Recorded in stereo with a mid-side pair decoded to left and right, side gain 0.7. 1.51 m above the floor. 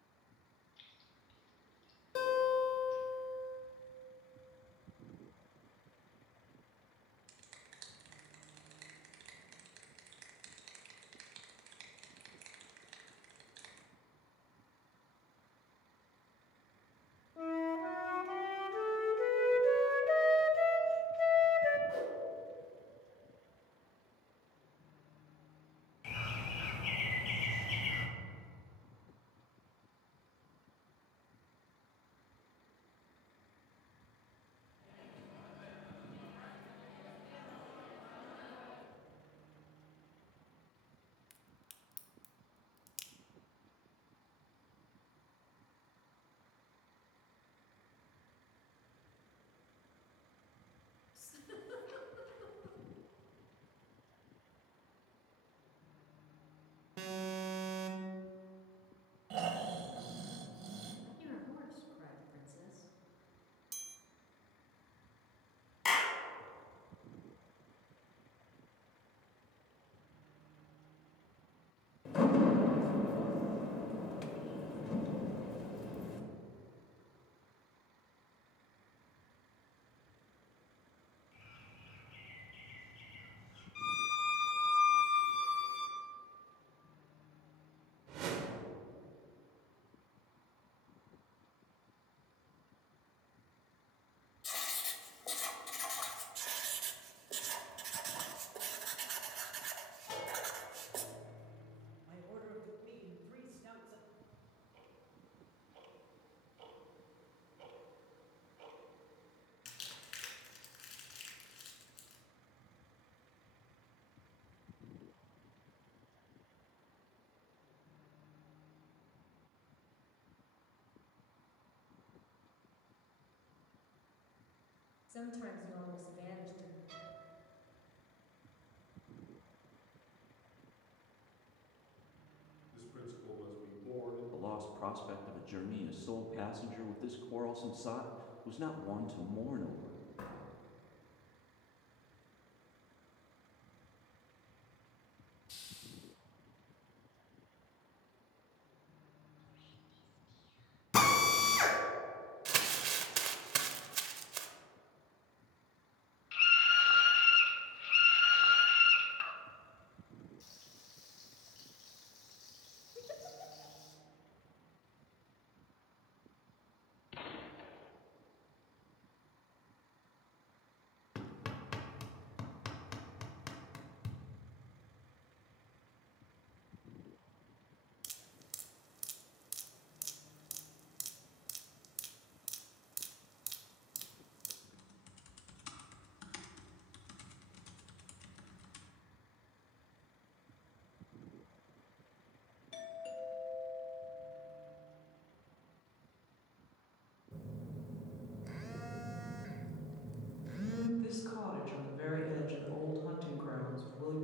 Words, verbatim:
Sometimes you almost vanished in the This principle must be born. The lost prospect of a journey and a sole passenger with this quarrelsome sot was not one to mourn over.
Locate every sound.
0.8 s keys jangling: 55° left, 1.8 m; by 3.0 s 70° left, 3 m
2.1 s a guitar: 70° left, 1.7 m
7.3 s a finger snap: 70° right, 1.2 m
17.4 s a flute: 35° left, 0.9 m
21.9 s a whoosh: 70° left, 2.5 m
26.0 s a bird: 60° left, 1.6 m
34.8 s a microwave: 50° left, 0.6 m
41.3 s a crack: 20° left, 0.6 m
51.1 s a giggle: 55° left, 1.6 m
57.0 s an alarm: 65° right, 0.9 m
59.3 s snoring: 65° right, 1.1 m
61.0 s a woman speaking: 60° left, 2.5 m
63.7 s a chime: 20° right, 0.8 m
65.8 s a clap: 40° left, 1.2 m
72.0 s a door slam: 45° left, 1.0 m
81.3 s a bird: 65° left, 2.5 m
83.8 s a violin: 50° left, 1.5 m
88.1 s a whoosh: 60° right, 0.8 m
94.4 s writing: 40° left, 0.9 m
96.3 s writing: 50° right, 0.6 m
100.1 s a bell: 65° left, 2 m
102.1 s a man speaking: 65° right, 1.0 m
104.1 s ticking: 65° right, 1.0 m
109.7 s crumpling: 50° left, 1.6 m
125.1 s a woman speaking: 65° left, 1.8 m
126.9 s a violin: 70° right, 1.3 m
132.7 s a man speaking: 65° left, 2.5 m
134.3 s a man speaking: 55° left, 0.5 m
140.2 s a door slam: 65° left, 1.4 m
145.5 s a hiss: 65° left, 1.0 m
149.4 s whispering: 65° left, 0.9 m
150.9 s a drill: 45° left, 1.4 m
152.4 s crumpling: 50° right, 0.8 m
156.3 s a scream: 65° left, 1.0 m
160.4 s frying: 65° left, 2.5 m
162.9 s a giggle: 45° left, 1.0 m
167.1 s a gunshot: 55° left, 0.6 m
171.2 s hammering: 40° left, 0.8 m
178.0 s dripping: 25° right, 0.7 m
184.6 s typing on a keyboard: 70° left, 0.7 m
192.7 s a doorbell: 65° left, 1.0 m
197.3 s a phone buzzing: 5° right, 0.6 m
201.0 s a woman speaking: 65° left, 2 m